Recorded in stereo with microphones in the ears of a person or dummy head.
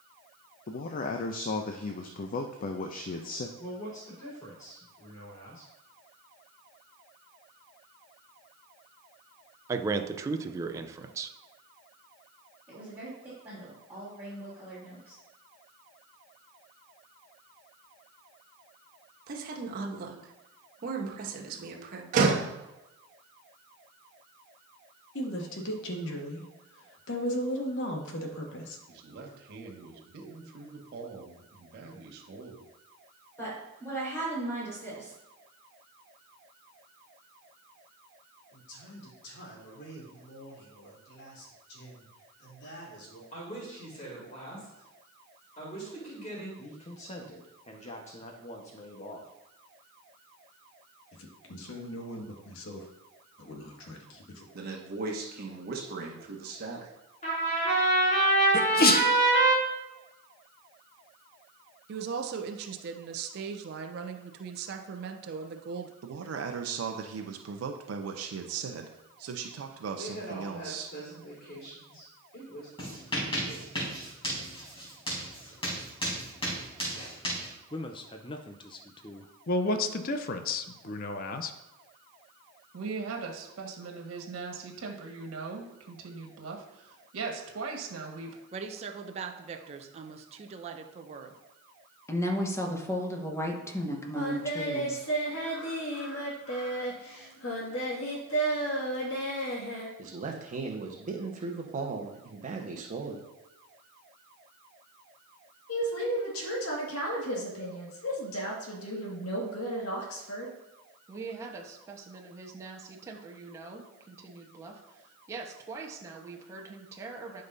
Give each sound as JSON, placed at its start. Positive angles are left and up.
{"t": 0.7, "sound": "a man speaking", "side_deg": 45, "distance_m": 0.5}
{"t": 3.6, "sound": "a man speaking", "side_deg": 20, "distance_m": 3.5}
{"t": 9.7, "sound": "a man speaking", "side_deg": -15, "distance_m": 0.6}
{"t": 12.7, "sound": "a woman speaking", "side_deg": -5, "distance_m": 3.5}
{"t": 19.3, "sound": "a woman speaking", "side_deg": -50, "distance_m": 1.6}
{"t": 22.1, "sound": "a door slam", "side_deg": -50, "distance_m": 1.3}
{"t": 25.1, "sound": "a woman speaking", "side_deg": 70, "distance_m": 1.6}
{"t": 28.9, "sound": "a man speaking", "side_deg": -60, "distance_m": 1.7}
{"t": 33.4, "sound": "a woman speaking", "side_deg": 15, "distance_m": 4.5}
{"t": 38.5, "sound": "a man speaking", "side_deg": 65, "distance_m": 3.5}
{"t": 43.3, "sound": "a man speaking", "side_deg": 40, "distance_m": 4.0}
{"t": 46.6, "sound": "a man speaking", "side_deg": 30, "distance_m": 1.2}
{"t": 51.1, "sound": "a man speaking", "side_deg": 70, "distance_m": 1.6}
{"t": 54.5, "sound": "a man speaking", "side_deg": -50, "distance_m": 1.4}
{"t": 57.2, "sound": "a trumpet", "side_deg": 45, "distance_m": 4.0}
{"t": 58.5, "sound": "a sneeze", "side_deg": 40, "distance_m": 0.6}
{"t": 61.9, "sound": "a woman speaking", "side_deg": -55, "distance_m": 0.7}
{"t": 66.0, "sound": "a man speaking", "side_deg": -80, "distance_m": 0.8}
{"t": 70.0, "sound": "a woman speaking", "side_deg": 55, "distance_m": 3.5}
{"t": 72.8, "sound": "writing", "side_deg": 30, "distance_m": 3.0}
{"t": 77.7, "sound": "a man speaking", "side_deg": 25, "distance_m": 0.5}
{"t": 79.5, "sound": "a man speaking", "side_deg": 50, "distance_m": 0.7}
{"t": 82.7, "sound": "a woman speaking", "side_deg": -80, "distance_m": 1.6}
{"t": 88.5, "sound": "a woman speaking", "side_deg": -35, "distance_m": 0.7}
{"t": 92.1, "sound": "a woman speaking", "side_deg": 15, "distance_m": 1.2}
{"t": 94.2, "sound": "singing", "side_deg": 70, "distance_m": 2.0}
{"t": 100.0, "sound": "a man speaking", "side_deg": -40, "distance_m": 1.2}
{"t": 105.7, "sound": "a woman speaking", "side_deg": 80, "distance_m": 2.0}
{"t": 111.1, "sound": "a woman speaking", "side_deg": -15, "distance_m": 1.2}